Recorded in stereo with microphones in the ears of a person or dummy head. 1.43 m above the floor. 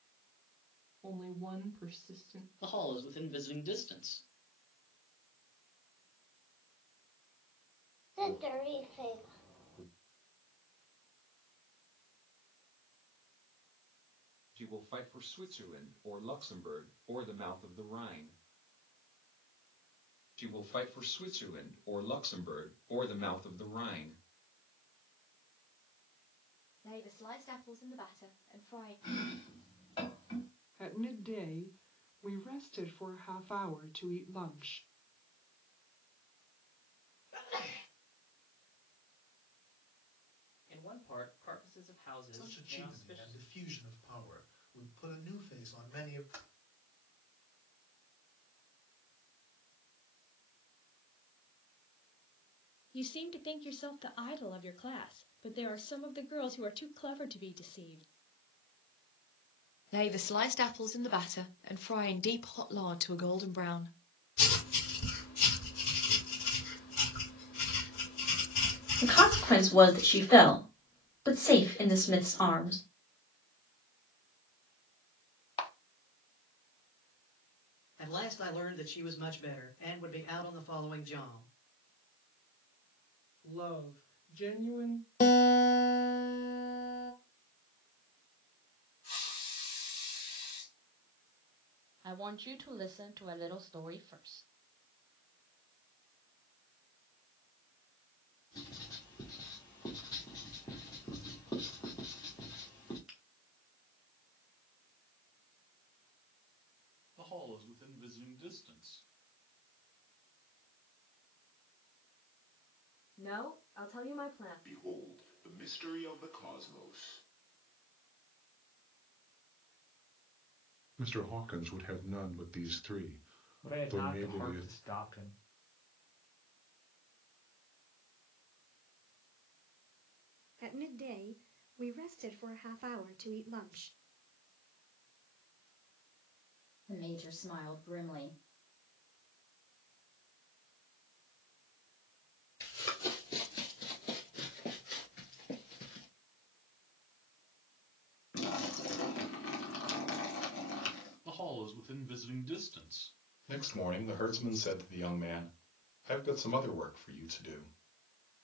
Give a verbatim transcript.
Only one persistent... The hall is within visiting distance. The dirty thing. She will fight for Switzerland, or Luxembourg, or the mouth of the Rhine. She will fight for Switzerland, or Luxembourg, or the mouth of the Rhine. Lay the sliced apples in the batter and fry. At midday, we rested for a half hour to eat lunch. In one part, carcasses of houses... Such achievement and diffusion of power would put a new face on many of... You seem to think yourself the idol of your class, but there are some of the girls who are too clever to be deceived. Lay the sliced apples in the batter and fry in deep hot lard to a golden brown. The consequence was that she fell, but safe in the smith's arms. At last I learned that she was much better, and would be out on the following job. Love, genuine... I want you to listen to a little story first. The hall is within visiting distance. No, I'll tell you my plan. Behold, the mystery of the cosmos. Mister Hawkins would have none but these three. But I had not the heart to stop him. At midday, we rested for a half hour to eat lunch. The Major smiled grimly. Is within visiting distance. Next morning, the herdsman said to the young man, "I've got some other work for you to do."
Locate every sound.
1.0 s a woman speaking: 15° right (ahead or behind), 1.2 m
2.6 s a man speaking: 45° left (ahead or behind), 1.2 m
8.2 s a child speaking: 5° right (ahead or behind), 1.1 m
14.6 s a man speaking: 30° right (ahead or behind), 1.4 m
20.4 s a man speaking: 55° left (ahead or behind), 1.7 m
26.8 s a woman speaking: 15° left (ahead or behind), 1.6 m
29.0 s chopping: 25° left (ahead or behind), 2.5 m
30.8 s a woman speaking: 10° left (ahead or behind), 1.1 m
37.3 s a sneeze: 70° left (ahead or behind), 1.9 m
40.7 s a man speaking: 50° left (ahead or behind), 2.5 m
42.3 s a man speaking: 80° left, 2 m
46.3 s typing on a keyboard: 10° right (ahead or behind), 1.6 m
52.9 s a woman speaking: 25° left (ahead or behind), 0.7 m
59.9 s a woman speaking: 65° left (ahead or behind), 0.7 m
64.4 s writing: 70° left (ahead or behind), 2.5 m
69.0 s a woman speaking: 15° left (ahead or behind), 2 m
75.6 s a camera shutter: 30° left (ahead or behind), 1.0 m
78.0 s a man speaking: 85° left, 2 m
83.4 s a woman speaking: 75° left (ahead or behind), 2.0 m
85.2 s a guitar: 55° left (ahead or behind), 0.8 m
89.1 s a hiss: 45° left (ahead or behind), 2.5 m
92.0 s a woman speaking: 25° right (ahead or behind), 0.9 m
98.5 s writing: 20° left (ahead or behind), 1.2 m
103.1 s a finger snap: 5° right (ahead or behind), 1.6 m
107.2 s a man speaking: 30° right (ahead or behind), 1.5 m
113.2 s a woman speaking: 20° left (ahead or behind), 1.6 m
114.7 s a man speaking: 5° left (ahead or behind), 1.6 m
121.0 s a man speaking: 10° right (ahead or behind), 1.2 m
123.6 s a man speaking: 15° left (ahead or behind), 1.1 m
130.6 s a woman speaking: 45° right (ahead or behind), 0.6 m
136.9 s a woman speaking: 20° left (ahead or behind), 1.4 m
142.6 s running footsteps: 20° left (ahead or behind), 1.8 m; by 146.1 s 30° left (ahead or behind), 2.0 m
148.3 s a splash: 65° left (ahead or behind), 1.6 m
151.2 s a man speaking: 15° right (ahead or behind), 1.1 m
153.5 s a man speaking: 45° left (ahead or behind), 1.4 m